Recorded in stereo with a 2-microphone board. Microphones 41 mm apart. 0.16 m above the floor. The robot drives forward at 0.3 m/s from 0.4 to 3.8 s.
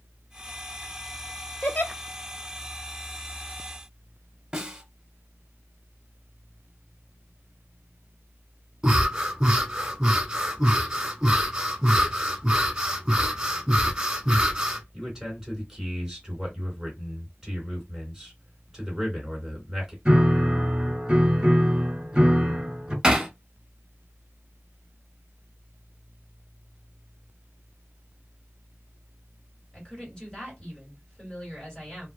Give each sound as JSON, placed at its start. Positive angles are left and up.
{"t": 1.6, "sound": "a giggle", "side_deg": 45, "distance_m": 0.6}
{"t": 4.5, "sound": "a snare drum", "side_deg": -20, "distance_m": 0.8}
{"t": 8.8, "sound": "breathing", "side_deg": -20, "distance_m": 0.8}
{"t": 14.9, "sound": "a man speaking", "side_deg": -15, "distance_m": 2.0}
{"t": 20.1, "sound": "a piano", "side_deg": -25, "distance_m": 2.0}
{"t": 23.0, "sound": "hammering", "side_deg": -20, "distance_m": 0.7}
{"t": 29.7, "sound": "a woman speaking", "side_deg": 15, "distance_m": 2.5}